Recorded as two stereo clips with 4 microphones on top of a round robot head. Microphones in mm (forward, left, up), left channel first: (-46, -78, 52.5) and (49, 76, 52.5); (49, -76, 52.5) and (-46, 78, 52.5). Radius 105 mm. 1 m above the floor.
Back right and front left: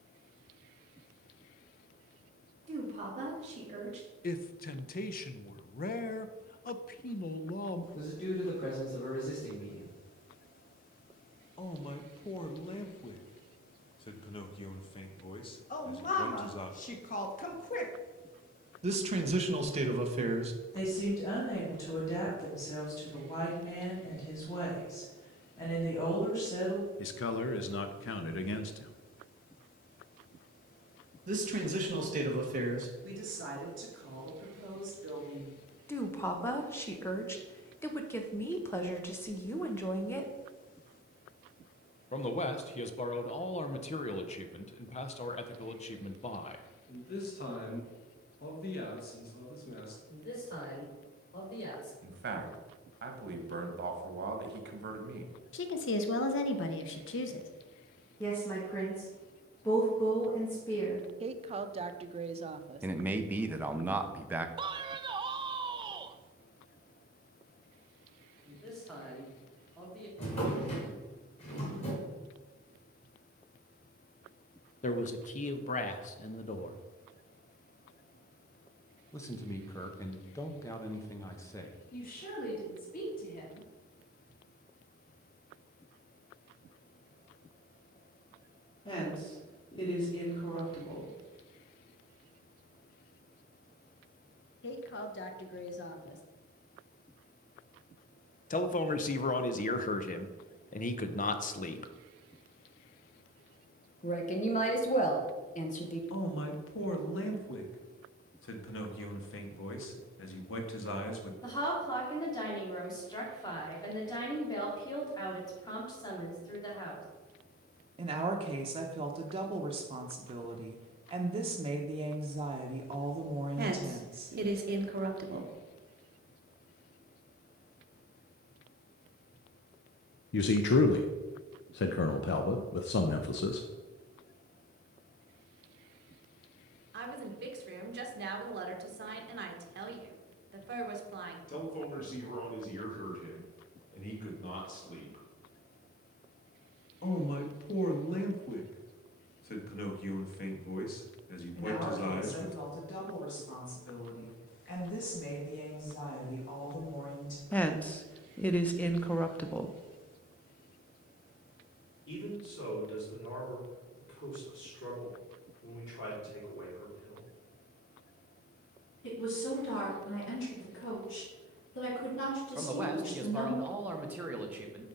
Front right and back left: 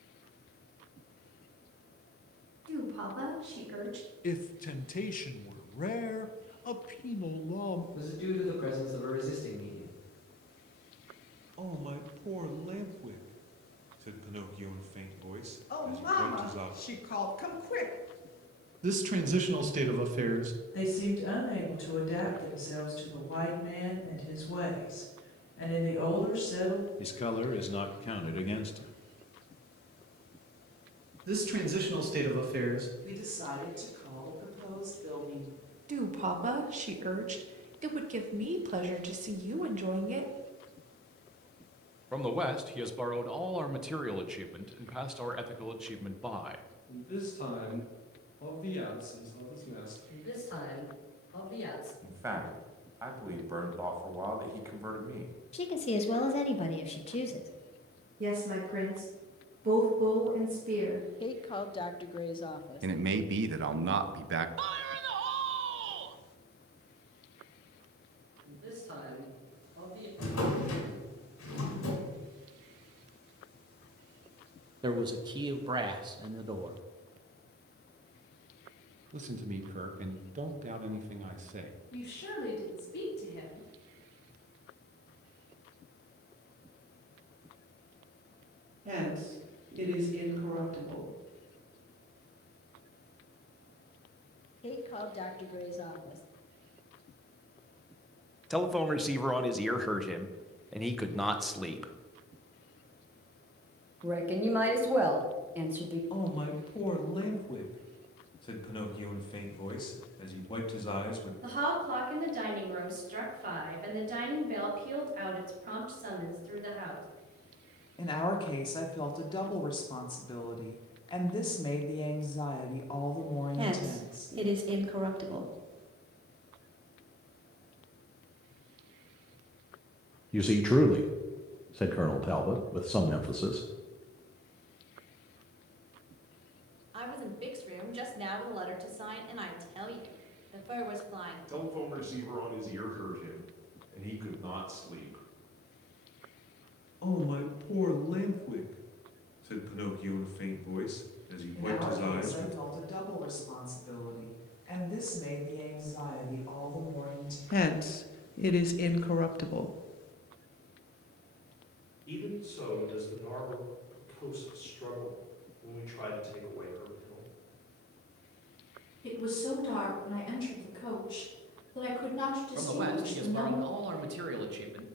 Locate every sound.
2.7 s a woman speaking: 110° left, 2.5 m
4.2 s a man speaking: 95° right, 0.6 m
7.9 s a man speaking: 75° right, 1.7 m
11.6 s a man speaking: 175° left, 0.8 m
15.7 s a woman speaking: 85° right, 1.2 m
18.8 s a man speaking: 100° left, 1.0 m
20.7 s a woman speaking: 65° right, 2 m
27.0 s a man speaking: 115° right, 0.7 m
31.3 s a man speaking: 100° left, 1.6 m
33.0 s a woman speaking: 70° left, 3 m
35.9 s a woman speaking: 165° left, 1.0 m
42.1 s a man speaking: 155° right, 0.7 m
46.9 s a man speaking: 100° right, 1.5 m
50.1 s a man speaking: 85° right, 3.5 m
52.0 s a man speaking: 50° left, 1.4 m
55.5 s a woman speaking: 115° right, 0.8 m
58.2 s a woman speaking: 160° left, 1.6 m
61.2 s a woman speaking: 5° left, 0.6 m
62.8 s a man speaking: 140° left, 0.6 m
64.6 s a man speaking: 125° left, 0.6 m
68.4 s a man speaking: 150° left, 2.5 m
70.2 s a drawer: 65° right, 1.7 m
74.8 s a man speaking: 170° right, 0.7 m
79.1 s a man speaking: 165° left, 0.9 m
81.9 s a woman speaking: 85° right, 1.9 m
88.8 s a woman speaking: 170° left, 2.5 m
94.6 s a woman speaking: 115° right, 1.1 m
98.5 s a man speaking: 150° right, 0.7 m
104.0 s a woman speaking: 160° right, 1.3 m
106.1 s a man speaking: 125° right, 1.2 m
111.4 s a woman speaking: 170° left, 2 m
118.0 s a woman speaking: 5° left, 0.8 m
123.6 s a woman speaking: 65° left, 1.3 m
130.3 s a man speaking: 145° right, 0.5 m
136.9 s a woman speaking: 65° left, 1.4 m
141.5 s a man speaking: 165° right, 2.0 m
147.0 s a man speaking: 85° right, 1.3 m
151.6 s a woman speaking: 125° right, 1.9 m
157.5 s a woman speaking: 40° right, 0.7 m
162.1 s a man speaking: 135° right, 3.5 m
169.0 s a woman speaking: 125° right, 2.5 m
172.6 s a man speaking: 140° left, 1.1 m